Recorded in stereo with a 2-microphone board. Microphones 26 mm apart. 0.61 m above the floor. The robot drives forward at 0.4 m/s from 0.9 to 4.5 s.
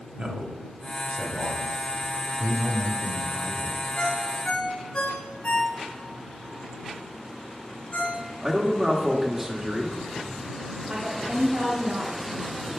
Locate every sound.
0.2 s a man speaking: 35° right (ahead or behind), 1.0 m; by 3.8 s 30° right (ahead or behind), 1.1 m
4.0 s a ringtone: 55° left (ahead or behind), 1.6 m; by 8.2 s 60° left (ahead or behind), 1.5 m
8.4 s a man speaking: 10° right (ahead or behind), 1.1 m
10.9 s a woman speaking: 45° right (ahead or behind), 1.3 m